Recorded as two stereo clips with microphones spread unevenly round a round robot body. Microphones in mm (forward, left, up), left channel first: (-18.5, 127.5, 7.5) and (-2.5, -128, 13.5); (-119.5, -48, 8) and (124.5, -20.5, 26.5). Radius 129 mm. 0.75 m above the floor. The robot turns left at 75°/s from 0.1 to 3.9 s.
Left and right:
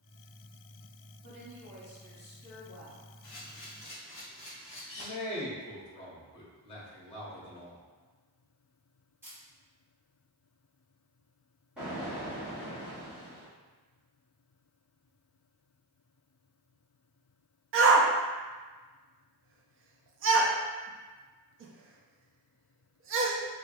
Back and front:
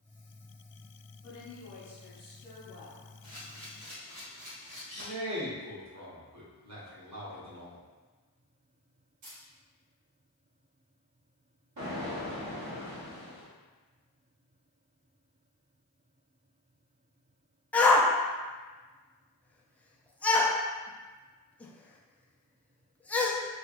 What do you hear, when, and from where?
1.2 s a woman speaking: 125° right, 1.6 m; by 3.1 s 95° left, 1.6 m
3.2 s a camera shutter: 75° left, 1.8 m; by 5.1 s 25° left, 1.8 m
5.0 s a man speaking: 25° left, 1.2 m
9.2 s a camera shutter: 5° right, 1.7 m
11.8 s an explosion: straight ahead, 1.5 m
17.7 s a shout: 95° right, 0.6 m